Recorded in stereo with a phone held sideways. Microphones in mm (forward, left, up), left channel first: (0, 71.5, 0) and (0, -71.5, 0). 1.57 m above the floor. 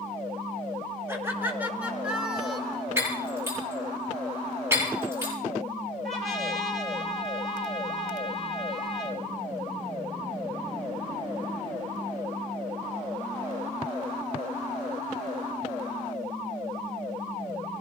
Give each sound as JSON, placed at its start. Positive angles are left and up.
{"t": 1.1, "sound": "laughter", "side_deg": -20, "distance_m": 5.5}
{"t": 3.0, "sound": "breaking glass", "side_deg": -20, "distance_m": 9.5}
{"t": 6.0, "sound": "a trumpet", "side_deg": 0, "distance_m": 6.0}